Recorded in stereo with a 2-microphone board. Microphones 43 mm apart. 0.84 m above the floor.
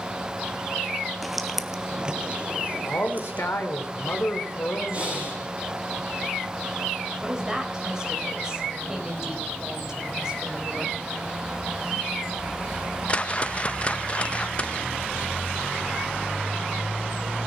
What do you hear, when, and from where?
1.2 s footsteps: centre (ahead or behind), 1.2 m; by 3.5 s 50° right (ahead or behind), 1.4 m
2.9 s a man speaking: 75° left (ahead or behind), 3 m
4.9 s breathing: 30° right (ahead or behind), 7.5 m
7.2 s a woman speaking: 15° right (ahead or behind), 4 m
13.1 s a whoosh: 30° left (ahead or behind), 0.6 m